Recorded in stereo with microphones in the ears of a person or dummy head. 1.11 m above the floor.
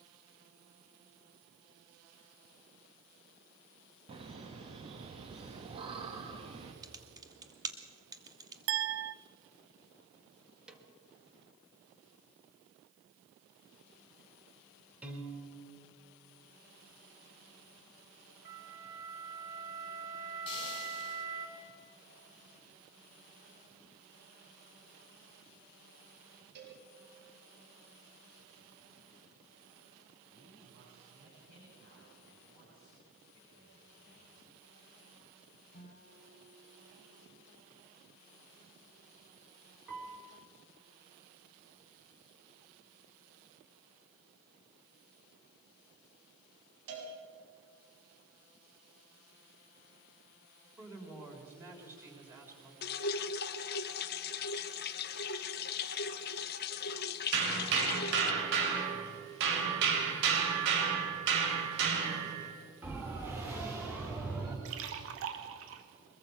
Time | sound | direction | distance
4.1 | laughter | 30° right (ahead or behind) | 1.5 m
6.8 | typing on a keyboard | 25° right (ahead or behind) | 1.0 m
8.7 | a clink | 75° right (ahead or behind) | 0.7 m
10.7 | a snare drum | 5° right (ahead or behind) | 1.8 m
15.0 | a piano | 5° right (ahead or behind) | 3 m
18.4 | a flute | 20° right (ahead or behind) | 2.5 m
20.5 | frying | 35° left (ahead or behind) | 7 m
26.6 | a cowbell | 55° right (ahead or behind) | 6.5 m
30.3 | a man speaking | 60° right (ahead or behind) | 7 m
35.7 | a guitar | 40° left (ahead or behind) | 1.9 m
39.9 | a piano | 10° right (ahead or behind) | 3.5 m
46.9 | a cowbell | 65° right (ahead or behind) | 6.5 m
50.8 | a woman speaking | 15° right (ahead or behind) | 4 m
52.8 | dripping | 55° left (ahead or behind) | 0.9 m
57.3 | hammering | 65° right (ahead or behind) | 4 m
62.8 | a siren | 15° right (ahead or behind) | 3.5 m
64.7 | a splash | 70° right (ahead or behind) | 1.9 m